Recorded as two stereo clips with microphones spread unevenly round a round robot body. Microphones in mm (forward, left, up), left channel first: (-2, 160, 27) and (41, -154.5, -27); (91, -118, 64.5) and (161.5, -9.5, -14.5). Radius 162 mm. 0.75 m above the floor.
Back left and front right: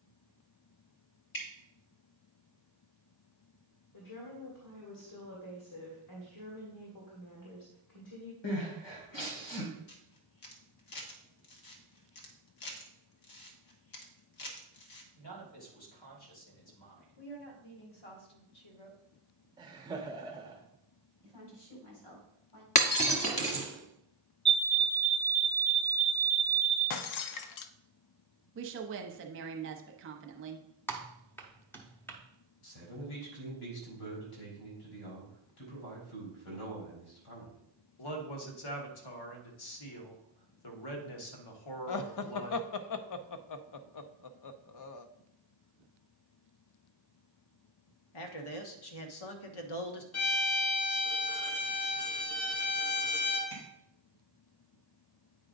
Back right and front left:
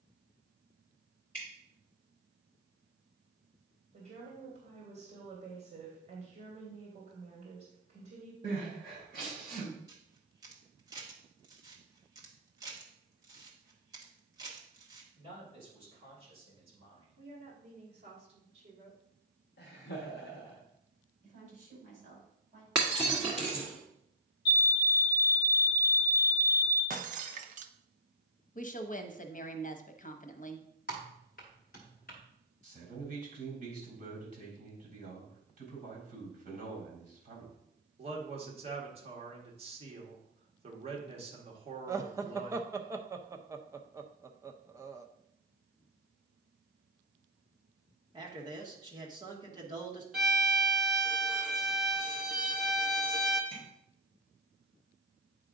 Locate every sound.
1.3 s dripping: 130° left, 2.5 m
3.9 s a woman speaking: 65° left, 2 m
8.4 s crying: 110° left, 3 m
9.9 s a camera shutter: 80° left, 1.3 m
15.2 s a man speaking: 110° left, 3.5 m
17.2 s a woman speaking: 85° left, 2.5 m
19.6 s laughter: 150° right, 0.8 m
21.2 s a woman speaking: 85° left, 4.5 m
22.8 s breaking glass: 160° left, 1.1 m
24.4 s a fire alarm: 165° right, 2.5 m
26.9 s breaking glass: 60° left, 0.5 m
28.6 s a woman speaking: 80° right, 1.0 m
30.9 s typing on a keyboard: straight behind, 0.7 m
32.6 s a man speaking: 80° left, 4 m
38.0 s a man speaking: 85° left, 1.5 m
41.9 s laughter: 70° left, 0.6 m
48.1 s a man speaking: 95° left, 1.2 m
50.1 s a violin: 70° left, 1.0 m
53.5 s tapping: 110° left, 3 m